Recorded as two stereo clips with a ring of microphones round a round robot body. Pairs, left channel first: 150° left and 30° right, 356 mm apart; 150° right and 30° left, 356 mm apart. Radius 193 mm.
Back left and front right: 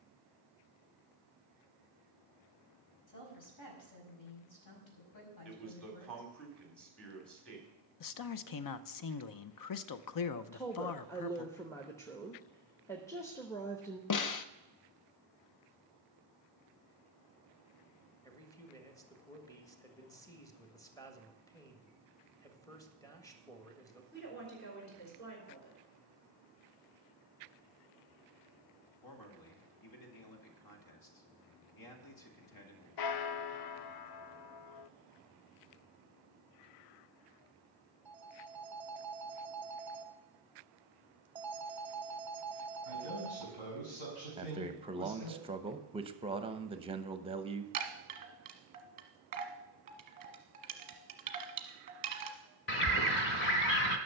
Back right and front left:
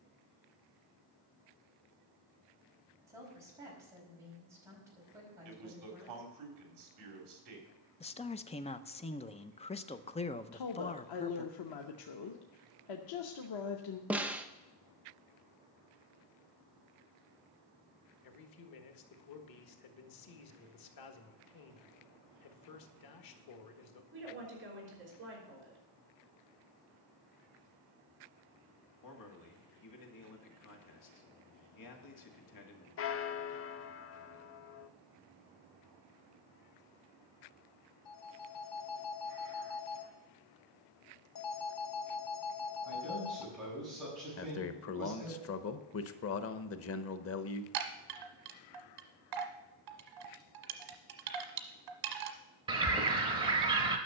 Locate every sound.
3.1 s a woman speaking: 110° left, 5 m
5.5 s a man speaking: 65° left, 3 m
8.0 s a man speaking: 140° left, 0.7 m
10.5 s a woman speaking: 130° right, 0.9 m
14.1 s a snare drum: 115° left, 0.7 m
18.2 s a man speaking: 130° right, 1.6 m
24.1 s a woman speaking: 90° left, 5 m
29.0 s a man speaking: straight behind, 2 m
33.0 s a bell: 160° left, 0.5 m
38.0 s a phone ringing: 115° right, 1.1 m
42.9 s a man speaking: 110° left, 5.5 m
44.4 s a man speaking: 105° right, 0.9 m
47.7 s a chime: 35° left, 1.2 m
52.7 s a bird: 100° left, 0.9 m